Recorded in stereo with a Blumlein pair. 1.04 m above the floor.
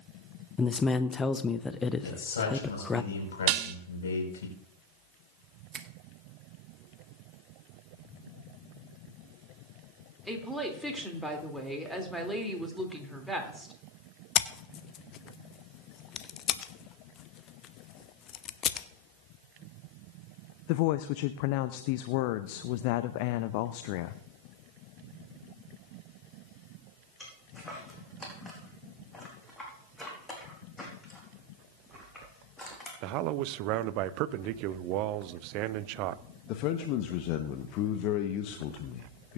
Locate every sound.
0.6 s a man speaking: 15° left, 0.7 m
2.0 s a man speaking: 65° left, 4.5 m
3.5 s dishes clattering: 45° right, 0.9 m
5.7 s a finger snap: 20° right, 1.0 m
10.3 s a woman speaking: straight ahead, 2.5 m
14.3 s scissors: 30° left, 0.8 m
20.7 s a woman speaking: 45° left, 0.5 m
27.2 s footsteps: 10° left, 4.5 m
33.0 s a man speaking: 40° right, 0.6 m
36.5 s a man speaking: 40° left, 0.9 m